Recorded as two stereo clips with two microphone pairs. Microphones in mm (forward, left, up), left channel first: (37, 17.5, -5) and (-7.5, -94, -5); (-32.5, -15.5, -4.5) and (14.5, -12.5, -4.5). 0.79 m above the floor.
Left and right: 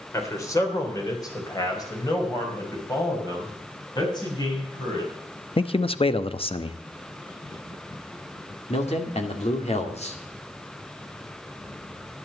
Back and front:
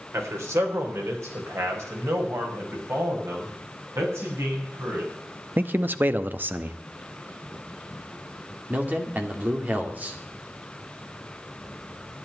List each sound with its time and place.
0.1 s a man speaking: 5° left, 3 m; by 5.1 s 15° left, 7 m
5.6 s a man speaking: 40° left, 0.8 m
8.7 s a man speaking: 55° left, 2.5 m